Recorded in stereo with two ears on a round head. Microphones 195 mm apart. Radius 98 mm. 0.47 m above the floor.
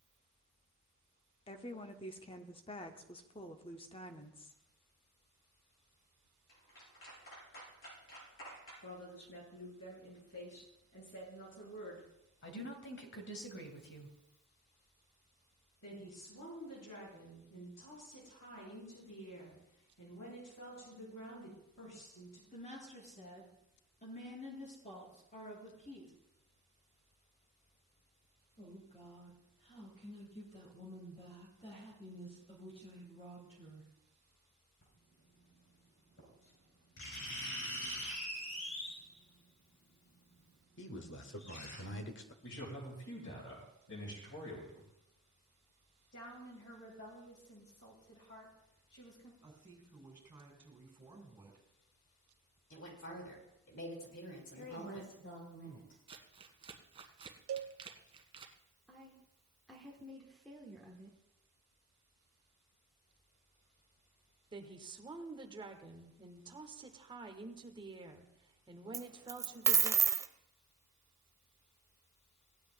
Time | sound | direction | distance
1.5 | a woman speaking | 25° left (ahead or behind) | 0.9 m
6.5 | a clap | 65° left (ahead or behind) | 8 m
8.8 | a woman speaking | 80° left | 7 m
12.4 | a woman speaking | 55° left (ahead or behind) | 2.5 m
15.8 | a woman speaking | 80° left | 8 m
22.5 | a woman speaking | 35° left (ahead or behind) | 8 m
28.6 | a woman speaking | 30° left (ahead or behind) | 3 m
34.8 | writing | 60° left (ahead or behind) | 5.5 m
40.8 | a man speaking | 55° left (ahead or behind) | 1.4 m
42.4 | a man speaking | 55° left (ahead or behind) | 3 m
46.1 | a woman speaking | 60° left (ahead or behind) | 2.5 m
49.4 | a woman speaking | 10° right (ahead or behind) | 4 m
52.7 | a woman speaking | 60° left (ahead or behind) | 5 m
54.5 | a woman speaking | 45° left (ahead or behind) | 2.5 m
56.1 | crumpling | 25° right (ahead or behind) | 1.5 m
57.5 | a cowbell | 65° right (ahead or behind) | 0.7 m
58.9 | a woman speaking | 5° left (ahead or behind) | 1.4 m
64.5 | a woman speaking | 20° right (ahead or behind) | 1.4 m
68.9 | a dropped coin | 15° right (ahead or behind) | 0.6 m